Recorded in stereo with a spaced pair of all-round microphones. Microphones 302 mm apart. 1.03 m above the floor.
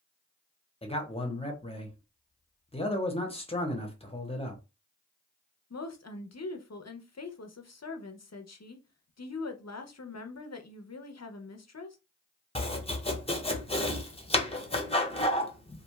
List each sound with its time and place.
0.8 s a man speaking: 20° left (ahead or behind), 0.7 m
5.7 s a woman speaking: 60° left (ahead or behind), 0.5 m
12.6 s chopping: 20° left (ahead or behind), 0.6 m